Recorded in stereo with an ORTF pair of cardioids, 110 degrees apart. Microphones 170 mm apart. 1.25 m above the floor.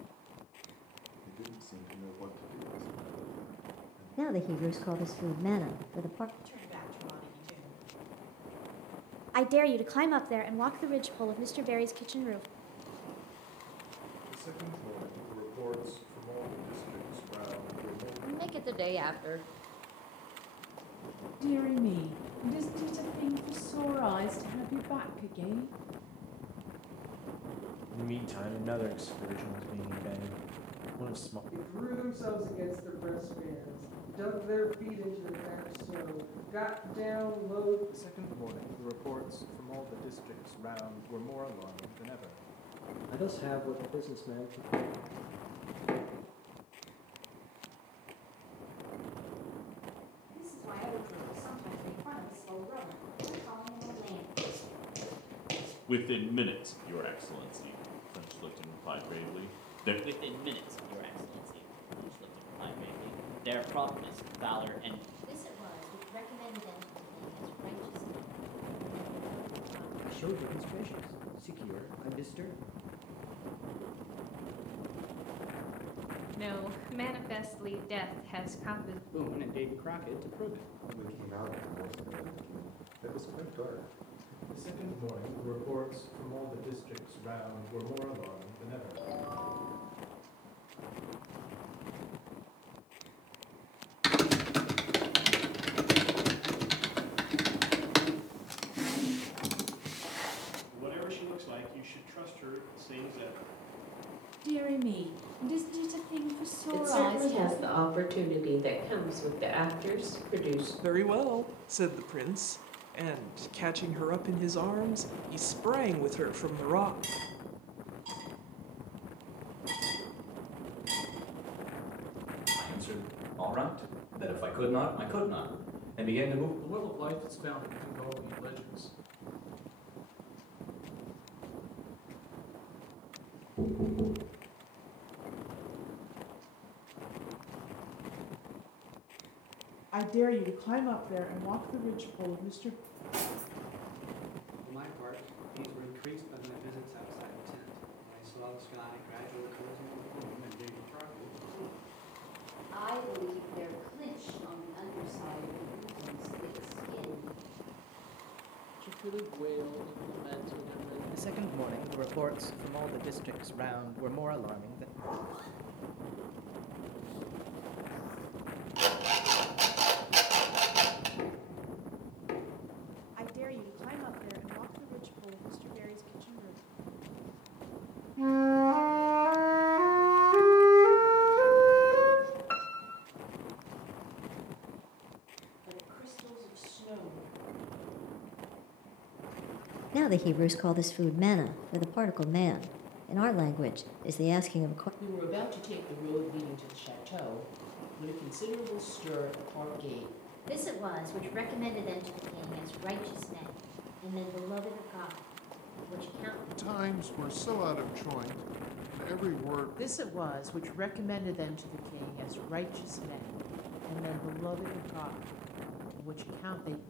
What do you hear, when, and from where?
1.2 s a man speaking: 45° left, 1.5 m; by 4.1 s straight ahead, 4.5 m
4.2 s a woman speaking: 5° left, 0.6 m
6.4 s a man speaking: 30° right, 5.5 m
9.3 s a woman speaking: 70° right, 0.6 m
14.3 s a man speaking: 15° right, 3.5 m
18.2 s a woman speaking: 30° right, 0.7 m
21.4 s a woman speaking: 60° left, 0.9 m
27.9 s a man speaking: straight ahead, 0.7 m
31.5 s a woman speaking: 5° right, 3 m
37.9 s a man speaking: 20° left, 1.5 m
43.1 s a man speaking: 35° left, 1.0 m
44.7 s knocking: 10° left, 1.0 m
50.4 s a woman speaking: 25° right, 3 m
53.2 s footsteps: 50° right, 4 m
55.9 s a man speaking: 30° left, 1.3 m
60.0 s a man speaking: 45° right, 1.3 m
65.3 s a woman speaking: 25° right, 4 m
70.0 s a man speaking: 60° left, 0.9 m
76.4 s a woman speaking: straight ahead, 0.9 m
79.1 s a man speaking: 55° left, 1.3 m
80.9 s a man speaking: 55° right, 3 m
84.5 s a man speaking: 5° left, 4.5 m
89.0 s a ringtone: 50° left, 1.3 m
94.0 s typing on a keyboard: straight ahead, 0.7 m
100.7 s a man speaking: 50° right, 3 m
104.4 s a woman speaking: 30° right, 1.6 m
106.7 s a woman speaking: 45° right, 4 m
110.8 s a woman speaking: 65° right, 0.7 m
117.0 s cutlery clinking: 55° right, 2.5 m
122.6 s a man speaking: 10° right, 4.5 m
126.6 s a man speaking: 25° left, 3.5 m
133.6 s knocking: 25° right, 2 m
139.9 s a woman speaking: 60° left, 1.0 m
142.8 s cutlery clinking: 45° right, 1.4 m
144.7 s a man speaking: 60° right, 3 m
150.1 s a man speaking: 20° left, 2.5 m
152.7 s a woman speaking: straight ahead, 3.5 m
158.8 s a woman speaking: 30° right, 1.1 m
161.1 s a man speaking: 65° right, 0.7 m
165.0 s a zipper: 10° left, 4.5 m
168.8 s an alarm clock: 45° right, 0.9 m
171.2 s knocking: 65° left, 1.3 m
173.2 s a woman speaking: 55° right, 0.9 m
178.2 s a flute: 25° right, 1.0 m
182.5 s a piano: 10° left, 0.7 m
185.7 s a woman speaking: 20° right, 3 m
189.9 s a woman speaking: 55° left, 0.6 m
195.0 s a woman speaking: 40° left, 2 m
200.5 s a woman speaking: 10° right, 3.5 m
206.5 s a man speaking: 70° left, 0.7 m
209.8 s a woman speaking: 15° left, 0.9 m